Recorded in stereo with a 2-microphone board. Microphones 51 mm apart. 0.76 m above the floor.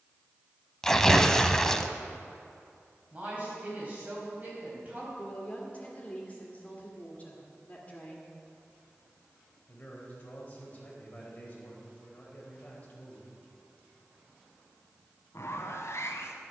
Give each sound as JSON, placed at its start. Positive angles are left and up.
{"t": 0.8, "sound": "tearing paper", "side_deg": 10, "distance_m": 0.6}
{"t": 3.1, "sound": "a woman speaking", "side_deg": -30, "distance_m": 5.5}
{"t": 5.2, "sound": "a woman speaking", "side_deg": 30, "distance_m": 1.7}
{"t": 9.7, "sound": "a man speaking", "side_deg": 30, "distance_m": 3.5}
{"t": 15.3, "sound": "a zipper", "side_deg": 70, "distance_m": 1.3}